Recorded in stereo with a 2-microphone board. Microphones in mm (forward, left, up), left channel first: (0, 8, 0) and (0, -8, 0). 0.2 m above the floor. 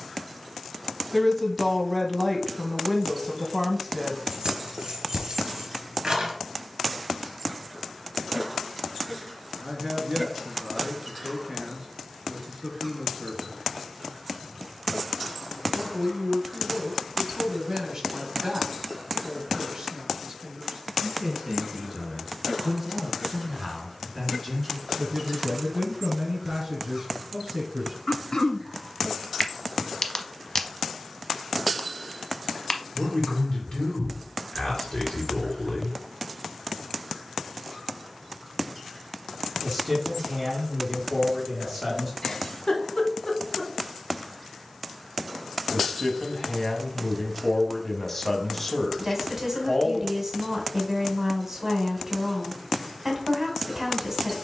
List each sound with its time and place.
1.1 s a woman speaking: centre (ahead or behind), 1.1 m
4.3 s keys jangling: 60° right (ahead or behind), 2 m
9.6 s a man speaking: 25° right (ahead or behind), 2 m
15.7 s a woman speaking: 50° right (ahead or behind), 2 m
21.0 s a man speaking: 5° right (ahead or behind), 2 m
23.2 s a man speaking: centre (ahead or behind), 2.5 m
25.0 s a man speaking: 55° right (ahead or behind), 3 m
28.1 s throat clearing: 65° left (ahead or behind), 0.7 m
29.4 s a crack: 35° left (ahead or behind), 0.9 m
33.0 s a man speaking: 60° left (ahead or behind), 3 m
39.6 s a man speaking: 10° right (ahead or behind), 4 m
42.2 s a giggle: 50° left (ahead or behind), 1.7 m
45.7 s a man speaking: 15° left (ahead or behind), 1.1 m
49.0 s a woman speaking: 30° right (ahead or behind), 1.8 m